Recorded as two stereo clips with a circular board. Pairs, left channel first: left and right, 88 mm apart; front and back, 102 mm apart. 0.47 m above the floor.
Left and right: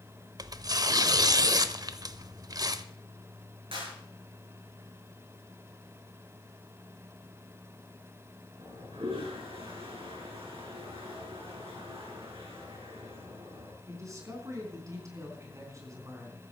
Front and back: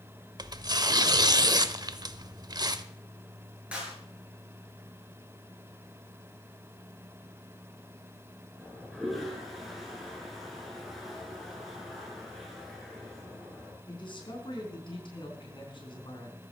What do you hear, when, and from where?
0.4 s tearing paper: 130° right, 0.7 m
3.7 s a clap: 100° right, 8 m
8.6 s a toilet flushing: 90° right, 5.5 m
13.9 s a man speaking: 40° right, 4.5 m